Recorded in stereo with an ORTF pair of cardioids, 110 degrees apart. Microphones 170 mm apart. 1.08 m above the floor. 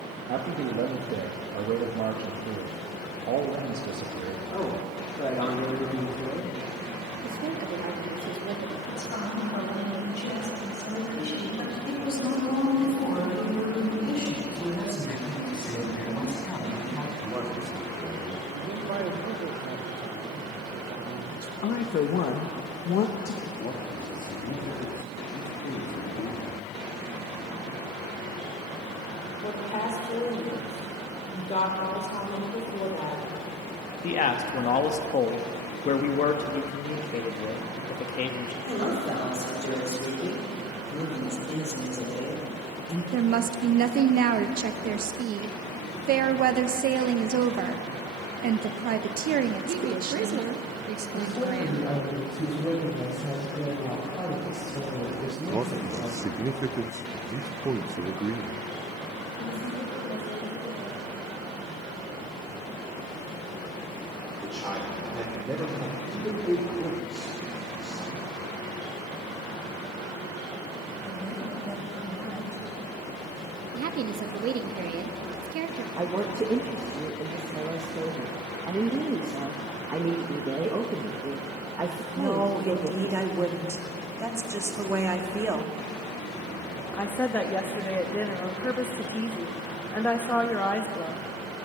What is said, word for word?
After the eleventh day, our way of march was clear. All lands disappeared. Oh, right on your way to be clear? It was not long before we were in the mission. So that's it. I, for one, want to... For the past four years, God knows how many before that. He asked when all was told where we were to be communicated with, if occasion should come. There must be nothing now to check their speed. Fair weather sailing is over, and the privateering expedition. Talking about significance, these points of agreement. The child had never come even close. The happiness of the waiting period. Character. I want to interest you in the seller's story. And in doing so, I need to be very open with you. I suppose... No, indeed I wouldn't. That's just the way I feel. I said that yesterday at dinner on purpose to tease you, and I saw your eyes glow.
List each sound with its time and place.
0.3 s a man speaking: 65° right, 1.2 m
4.5 s a man speaking: 25° left, 3 m
7.2 s a woman speaking: 55° right, 1.8 m
8.9 s a woman speaking: 70° left, 7 m
11.6 s a woman speaking: 60° left, 7.5 m
14.5 s a man speaking: 10° left, 7 m
17.2 s a man speaking: 15° right, 4 m
18.5 s a man speaking: 60° right, 1.9 m
21.6 s a woman speaking: 65° left, 1.0 m
23.6 s a man speaking: 45° left, 1.9 m
29.4 s a woman speaking: 35° left, 3 m
34.0 s a man speaking: 45° left, 1.2 m
38.6 s a man speaking: 35° left, 4 m
43.1 s a woman speaking: 55° right, 0.8 m
49.7 s a woman speaking: 65° right, 1.4 m
51.1 s a woman speaking: 15° left, 4 m
55.5 s a man speaking: 20° right, 0.6 m
59.4 s a woman speaking: 60° left, 7 m
64.4 s a man speaking: 5° right, 3 m
71.0 s a woman speaking: 15° left, 5.5 m
73.7 s a woman speaking: 55° right, 1.2 m
76.0 s a woman speaking: 20° right, 1.2 m
82.2 s a woman speaking: 15° right, 1.7 m
86.9 s a woman speaking: 10° left, 1.4 m